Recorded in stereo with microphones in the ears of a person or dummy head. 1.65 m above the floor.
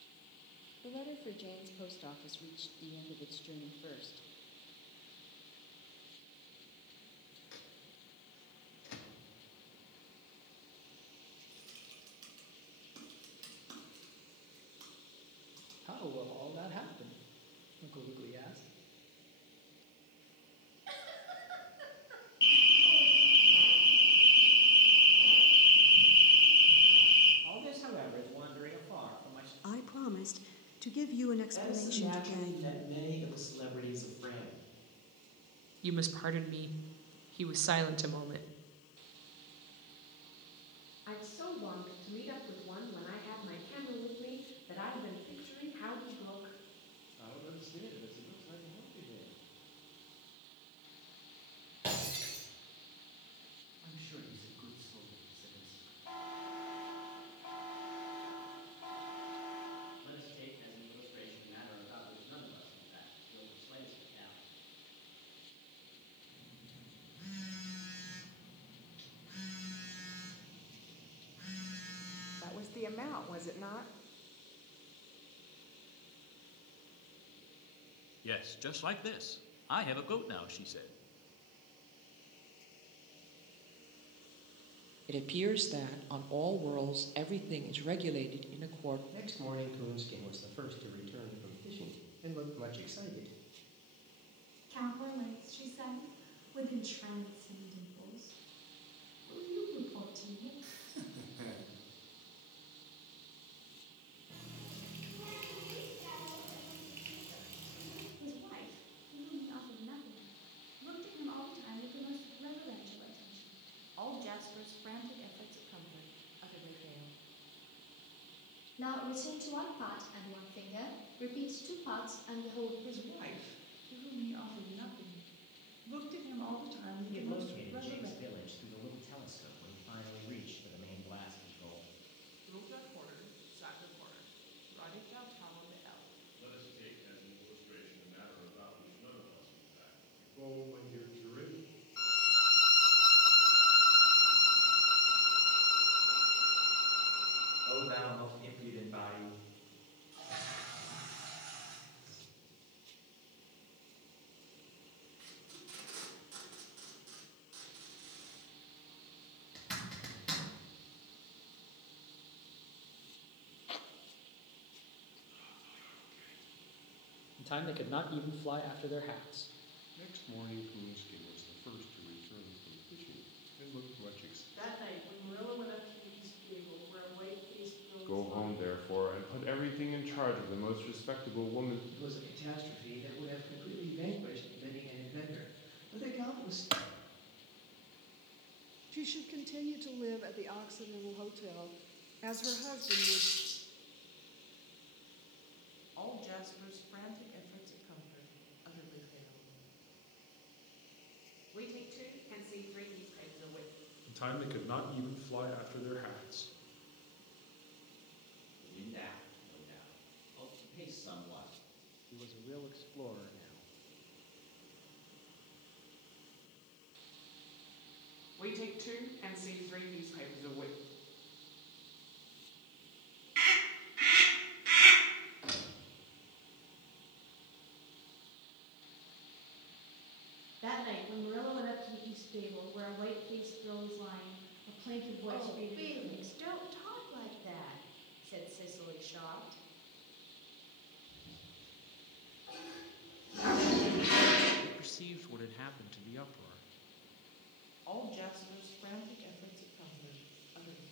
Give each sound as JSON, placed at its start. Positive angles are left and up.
{"t": 0.8, "sound": "a woman speaking", "side_deg": 30, "distance_m": 0.7}
{"t": 7.5, "sound": "a microwave", "side_deg": 60, "distance_m": 0.8}
{"t": 11.5, "sound": "typing on a keyboard", "side_deg": -20, "distance_m": 2.0}
{"t": 15.8, "sound": "a man speaking", "side_deg": -25, "distance_m": 1.0}
{"t": 20.9, "sound": "a giggle", "side_deg": -60, "distance_m": 1.7}
{"t": 22.4, "sound": "an alarm", "side_deg": 25, "distance_m": 1.8}
{"t": 27.4, "sound": "a man speaking", "side_deg": -60, "distance_m": 1.0}
{"t": 29.6, "sound": "a woman speaking", "side_deg": 55, "distance_m": 0.6}
{"t": 31.5, "sound": "a woman speaking", "side_deg": 80, "distance_m": 3.0}
{"t": 35.8, "sound": "a woman speaking", "side_deg": -65, "distance_m": 0.6}
{"t": 41.1, "sound": "a woman speaking", "side_deg": 55, "distance_m": 1.5}
{"t": 47.2, "sound": "a man speaking", "side_deg": 25, "distance_m": 1.4}
{"t": 51.8, "sound": "breaking glass", "side_deg": -5, "distance_m": 4.0}
{"t": 53.8, "sound": "a man speaking", "side_deg": -30, "distance_m": 1.8}
{"t": 56.0, "sound": "a buzzer", "side_deg": 50, "distance_m": 2.5}
{"t": 60.0, "sound": "a man speaking", "side_deg": 70, "distance_m": 2.5}
{"t": 66.3, "sound": "a phone buzzing", "side_deg": 15, "distance_m": 1.4}
{"t": 72.4, "sound": "a woman speaking", "side_deg": 20, "distance_m": 0.9}
{"t": 78.2, "sound": "a man speaking", "side_deg": 80, "distance_m": 0.6}
{"t": 85.1, "sound": "a woman speaking", "side_deg": -30, "distance_m": 0.7}
{"t": 89.1, "sound": "a man speaking", "side_deg": -35, "distance_m": 1.4}
{"t": 94.7, "sound": "a woman speaking", "side_deg": -70, "distance_m": 2.5}
{"t": 100.6, "sound": "laughter", "side_deg": -75, "distance_m": 1.6}
{"t": 104.3, "sound": "a running tap", "side_deg": -10, "distance_m": 1.5}
{"t": 108.2, "sound": "a woman speaking", "side_deg": -65, "distance_m": 1.8}
{"t": 114.0, "sound": "a woman speaking", "side_deg": -60, "distance_m": 1.1}
{"t": 118.8, "sound": "a woman speaking", "side_deg": 35, "distance_m": 2.5}
{"t": 122.8, "sound": "a woman speaking", "side_deg": -30, "distance_m": 1.9}
{"t": 127.1, "sound": "a man speaking", "side_deg": 35, "distance_m": 0.9}
{"t": 132.5, "sound": "a woman speaking", "side_deg": -55, "distance_m": 1.5}
{"t": 136.4, "sound": "a man speaking", "side_deg": 55, "distance_m": 3.0}
{"t": 140.3, "sound": "a man speaking", "side_deg": -5, "distance_m": 4.0}
{"t": 142.0, "sound": "a violin", "side_deg": 25, "distance_m": 1.4}
{"t": 147.7, "sound": "a man speaking", "side_deg": -40, "distance_m": 4.0}
{"t": 150.1, "sound": "a toilet flushing", "side_deg": -65, "distance_m": 1.5}
{"t": 155.2, "sound": "tape being pulled", "side_deg": -70, "distance_m": 2.5}
{"t": 159.6, "sound": "a zipper", "side_deg": 5, "distance_m": 3.0}
{"t": 163.7, "sound": "a zipper", "side_deg": 40, "distance_m": 0.6}
{"t": 165.3, "sound": "whispering", "side_deg": -45, "distance_m": 3.0}
{"t": 167.4, "sound": "a man speaking", "side_deg": 35, "distance_m": 0.9}
{"t": 170.0, "sound": "a man speaking", "side_deg": 35, "distance_m": 0.8}
{"t": 174.6, "sound": "a woman speaking", "side_deg": 70, "distance_m": 3.0}
{"t": 178.1, "sound": "a man speaking", "side_deg": 35, "distance_m": 0.5}
{"t": 181.9, "sound": "a man speaking", "side_deg": -15, "distance_m": 3.5}
{"t": 186.7, "sound": "a clap", "side_deg": -25, "distance_m": 0.7}
{"t": 188.9, "sound": "a woman speaking", "side_deg": -10, "distance_m": 0.7}
{"t": 192.3, "sound": "a splash", "side_deg": 80, "distance_m": 3.0}
{"t": 196.0, "sound": "a woman speaking", "side_deg": 65, "distance_m": 1.5}
{"t": 201.5, "sound": "a woman speaking", "side_deg": 50, "distance_m": 2.0}
{"t": 204.1, "sound": "a man speaking", "side_deg": 75, "distance_m": 1.2}
{"t": 208.6, "sound": "a man speaking", "side_deg": 50, "distance_m": 3.0}
{"t": 212.1, "sound": "a man speaking", "side_deg": 25, "distance_m": 0.8}
{"t": 218.4, "sound": "a woman speaking", "side_deg": 15, "distance_m": 2.5}
{"t": 223.4, "sound": "a scream", "side_deg": -50, "distance_m": 2.5}
{"t": 225.4, "sound": "a door slam", "side_deg": -15, "distance_m": 2.5}
{"t": 230.6, "sound": "a woman speaking", "side_deg": -55, "distance_m": 1.5}
{"t": 235.3, "sound": "a woman speaking", "side_deg": -75, "distance_m": 1.8}
{"t": 241.1, "sound": "a toilet flushing", "side_deg": 60, "distance_m": 4.0}
{"t": 244.6, "sound": "a man speaking", "side_deg": 70, "distance_m": 0.6}
{"t": 247.9, "sound": "a woman speaking", "side_deg": 30, "distance_m": 1.6}